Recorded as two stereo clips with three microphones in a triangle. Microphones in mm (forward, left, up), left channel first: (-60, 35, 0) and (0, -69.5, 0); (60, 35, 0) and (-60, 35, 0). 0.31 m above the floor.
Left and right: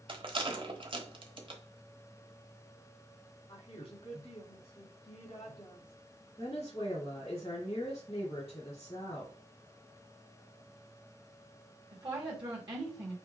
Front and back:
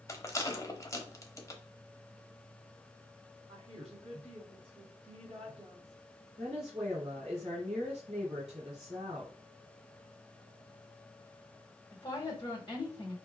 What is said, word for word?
Here's a good deal, mister. You got done. Venezuela is our nearest neighbor to the south. If I had thrown anything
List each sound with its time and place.
0.1 s a rattle: 50° right, 0.8 m
3.5 s a woman speaking: 155° left, 2.5 m
6.4 s a woman speaking: 155° left, 2.5 m
11.9 s a woman speaking: 40° right, 1.7 m